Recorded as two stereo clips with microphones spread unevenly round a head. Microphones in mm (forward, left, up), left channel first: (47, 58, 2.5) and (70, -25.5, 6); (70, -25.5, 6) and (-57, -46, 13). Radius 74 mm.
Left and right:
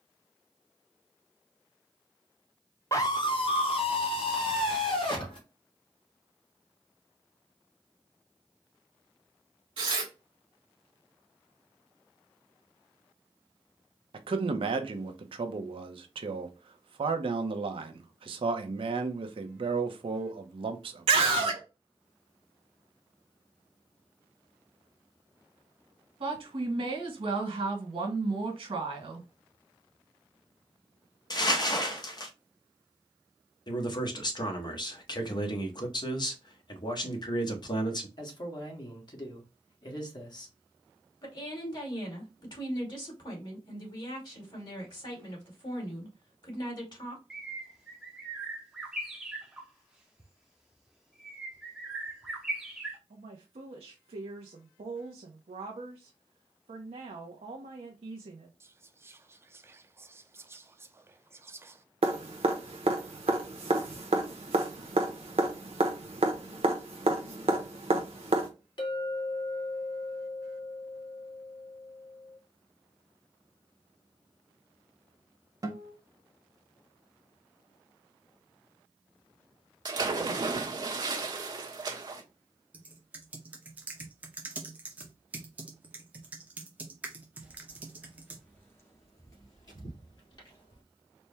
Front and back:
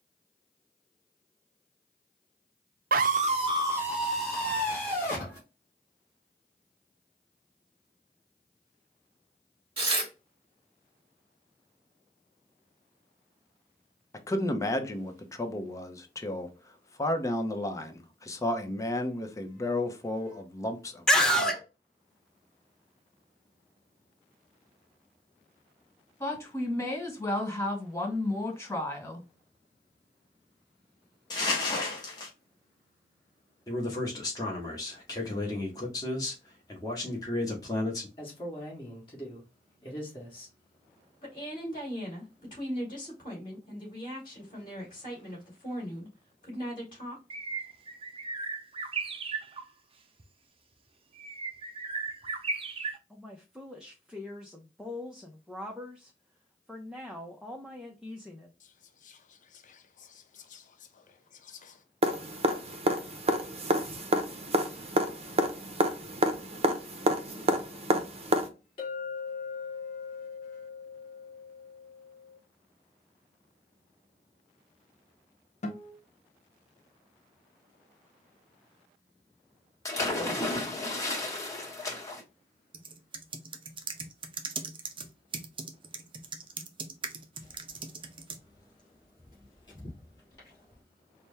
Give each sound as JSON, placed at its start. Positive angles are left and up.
{"t": 2.9, "sound": "a scream", "azimuth_deg": 175, "distance_m": 0.6}
{"t": 9.8, "sound": "tearing paper", "azimuth_deg": -125, "distance_m": 1.5}
{"t": 14.1, "sound": "a man speaking", "azimuth_deg": -60, "distance_m": 0.8}
{"t": 21.1, "sound": "a scream", "azimuth_deg": -75, "distance_m": 1.3}
{"t": 26.2, "sound": "a woman speaking", "azimuth_deg": -60, "distance_m": 1.8}
{"t": 31.3, "sound": "crumpling", "azimuth_deg": 70, "distance_m": 1.0}
{"t": 33.7, "sound": "a man speaking", "azimuth_deg": 75, "distance_m": 1.1}
{"t": 38.2, "sound": "a man speaking", "azimuth_deg": 70, "distance_m": 1.7}
{"t": 41.2, "sound": "a woman speaking", "azimuth_deg": 70, "distance_m": 2.5}
{"t": 47.3, "sound": "a bird", "azimuth_deg": -160, "distance_m": 0.5}
{"t": 53.1, "sound": "a woman speaking", "azimuth_deg": -85, "distance_m": 0.7}
{"t": 58.6, "sound": "whispering", "azimuth_deg": -10, "distance_m": 0.7}
{"t": 62.0, "sound": "dripping", "azimuth_deg": -125, "distance_m": 0.7}
{"t": 68.8, "sound": "a clink", "azimuth_deg": 70, "distance_m": 2.0}
{"t": 75.6, "sound": "a guitar", "azimuth_deg": -25, "distance_m": 1.1}
{"t": 79.8, "sound": "a splash", "azimuth_deg": -55, "distance_m": 1.1}
{"t": 82.7, "sound": "typing on a keyboard", "azimuth_deg": -145, "distance_m": 0.6}
{"t": 87.4, "sound": "footsteps", "azimuth_deg": -15, "distance_m": 1.3}